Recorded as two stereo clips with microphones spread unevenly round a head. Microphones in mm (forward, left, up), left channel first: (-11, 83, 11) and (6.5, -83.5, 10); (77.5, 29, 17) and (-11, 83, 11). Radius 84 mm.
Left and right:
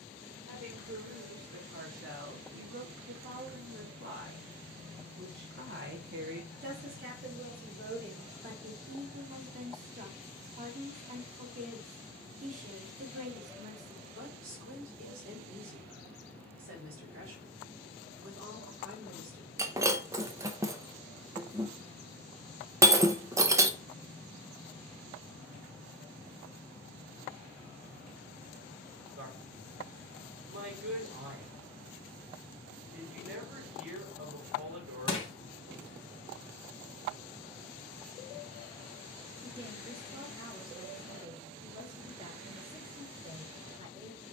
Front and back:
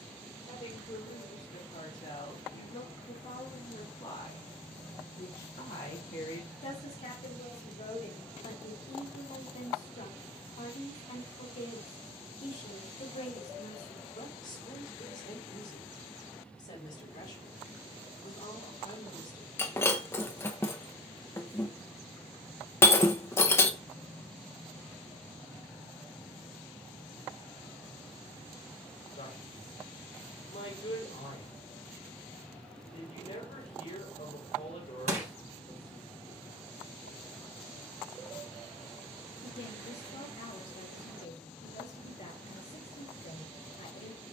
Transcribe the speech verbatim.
Having proven Mister Marzell, he wrote the following reply, which I carried. Justice Capitals voted, but if he who has been struck pardons and forgives, he shares the greatest mercy. But squint isn't easy, said Mister Crusher, with all honesty. My good aunt, did you never hear of Apollodorus? He did. This twelve hours of his life, he was to be back on the sixteenth day at age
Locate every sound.
0.5 s a woman speaking: 70° right, 4.5 m; by 6.5 s 45° right, 0.9 m
6.6 s a woman speaking: 55° right, 4.5 m
8.4 s a woman speaking: 35° right, 2.5 m
14.1 s a woman speaking: 70° right, 4.5 m
19.6 s breaking glass: 35° right, 0.7 m
29.2 s a man speaking: 60° right, 5.5 m
35.1 s crushing: 155° left, 3 m
39.4 s a woman speaking: 25° right, 4 m